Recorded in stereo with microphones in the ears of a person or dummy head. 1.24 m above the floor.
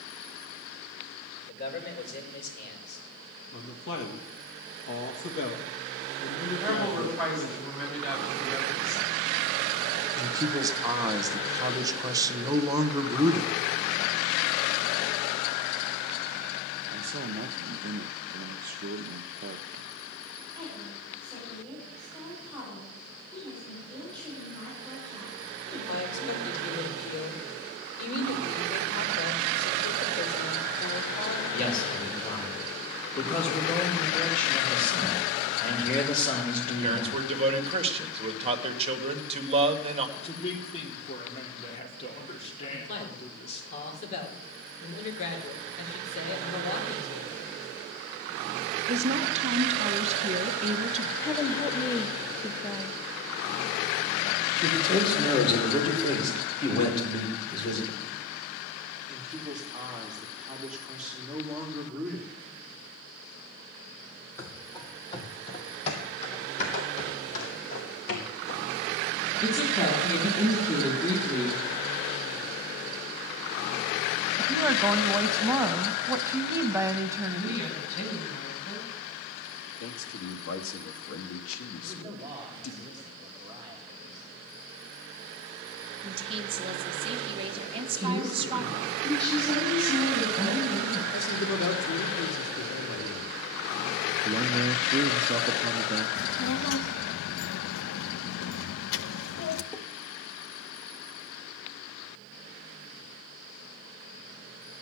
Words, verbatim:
The government was in his hands. In people's eyes, the college question no longer brooded. I saw nothing in it an extraordinary part. I expected you to feel. You mean to be Yes, because we're going in the direction of the sun, and here the sun is due. Parents were devoted Christians who had taught their children to love and all. It's a big thing for a man to have to understand. How to do this. Uh, Isabel, an undergraduate, I should say, on the walking team. Is not Tom Towers here able to heaven help me? He cried. He takes notes in a rigid face. He went to meet his visitor. In people's eyes, the college question no longer brooded. Its effect may be indicated briefly. If you are going away tomorrow, what do you mean by an eternity? Thanks to the advice of a friendly cheese. Contain Celeste's safety razor and spiral stronger. She's always known the The young man threw himself upon the bed.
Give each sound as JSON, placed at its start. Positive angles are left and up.
{"t": 1.5, "sound": "a man speaking", "side_deg": 60, "distance_m": 4.5}
{"t": 3.5, "sound": "a man speaking", "side_deg": 60, "distance_m": 1.8}
{"t": 6.6, "sound": "a woman speaking", "side_deg": 5, "distance_m": 7.5}
{"t": 10.2, "sound": "a man speaking", "side_deg": -20, "distance_m": 0.9}
{"t": 16.9, "sound": "a man speaking", "side_deg": -50, "distance_m": 0.7}
{"t": 20.6, "sound": "a woman speaking", "side_deg": 5, "distance_m": 8.5}
{"t": 25.9, "sound": "a woman speaking", "side_deg": 65, "distance_m": 4.5}
{"t": 31.5, "sound": "a man speaking", "side_deg": 45, "distance_m": 4.0}
{"t": 36.7, "sound": "a man speaking", "side_deg": -35, "distance_m": 1.7}
{"t": 40.2, "sound": "a man speaking", "side_deg": 35, "distance_m": 3.5}
{"t": 42.6, "sound": "a man speaking", "side_deg": 45, "distance_m": 4.0}
{"t": 48.9, "sound": "a woman speaking", "side_deg": -35, "distance_m": 1.1}
{"t": 51.2, "sound": "a woman speaking", "side_deg": 15, "distance_m": 1.4}
{"t": 54.6, "sound": "a man speaking", "side_deg": 25, "distance_m": 4.5}
{"t": 59.1, "sound": "a man speaking", "side_deg": 0, "distance_m": 3.0}
{"t": 64.4, "sound": "running footsteps", "side_deg": 20, "distance_m": 3.0}
{"t": 69.4, "sound": "a woman speaking", "side_deg": 20, "distance_m": 9.5}
{"t": 74.4, "sound": "a woman speaking", "side_deg": -15, "distance_m": 0.9}
{"t": 77.3, "sound": "a woman speaking", "side_deg": 40, "distance_m": 6.0}
{"t": 79.8, "sound": "a man speaking", "side_deg": 85, "distance_m": 1.7}
{"t": 81.8, "sound": "a man speaking", "side_deg": -20, "distance_m": 2.5}
{"t": 86.0, "sound": "a woman speaking", "side_deg": -30, "distance_m": 1.4}
{"t": 88.0, "sound": "a woman speaking", "side_deg": 10, "distance_m": 9.0}
{"t": 91.1, "sound": "a man speaking", "side_deg": 90, "distance_m": 2.5}
{"t": 94.2, "sound": "a man speaking", "side_deg": -30, "distance_m": 0.5}
{"t": 96.2, "sound": "a child speaking", "side_deg": 75, "distance_m": 0.6}
{"t": 99.7, "sound": "dishes clattering", "side_deg": 10, "distance_m": 0.8}